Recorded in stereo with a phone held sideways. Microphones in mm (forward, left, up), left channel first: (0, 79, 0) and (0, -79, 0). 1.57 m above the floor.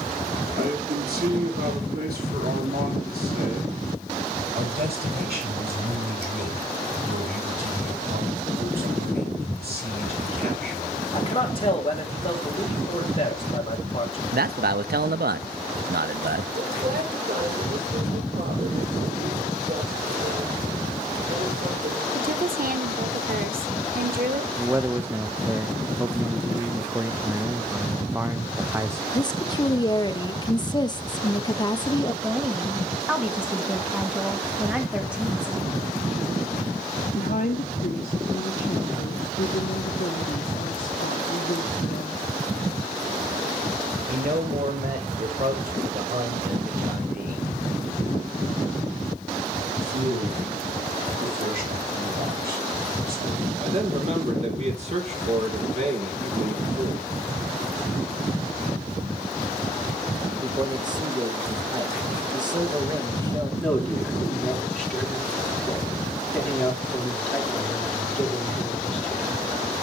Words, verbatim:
I have been seeing about a place for Armand to stay. Our destination was in Madrid. We were able to get upon the coast of the siege and capture. I cannot tell whether he felt relieved or vexed by my departure. That's what I was telling the bud. Nodded Bud. He took his hand in both of hers and drew it. The weather was now clear, hoping to be reading according to my own time, barring the highest. This peculiarity consists in the capacity of burning. I'll be just as good casual when I'm thirteen. Behind the trees of the children, hidden in the buildings and spot. He no more met the approach with the hunt than the John D. I then remembered that we had searched for it in vain the evening before. We pointed seagulls with his pipe. The silver rim fell. No, dear, we never disturbed him. Picking up from the typewriter and giving him his chair.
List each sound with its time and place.
0.6 s a man speaking: 80° right, 5.5 m
4.5 s a man speaking: 85° right, 7.5 m
11.1 s a man speaking: 35° left (ahead or behind), 4.5 m
14.3 s a man speaking: 80° right, 0.6 m
16.5 s a woman speaking: 90° right, 8 m
22.1 s a woman speaking: 65° right (ahead or behind), 1.4 m
24.6 s a man speaking: 15° right (ahead or behind), 0.6 m
29.1 s a woman speaking: 25° left (ahead or behind), 1.0 m
32.2 s a woman speaking: 5° right (ahead or behind), 2.5 m
37.1 s a woman speaking: 65° left (ahead or behind), 1.0 m
44.1 s a man speaking: 65° right (ahead or behind), 1.7 m
49.8 s a man speaking: 75° right (ahead or behind), 6 m
53.6 s a man speaking: 45° right (ahead or behind), 4 m
60.4 s a man speaking: 25° right (ahead or behind), 2.0 m
63.6 s a man speaking: 5° left (ahead or behind), 4.5 m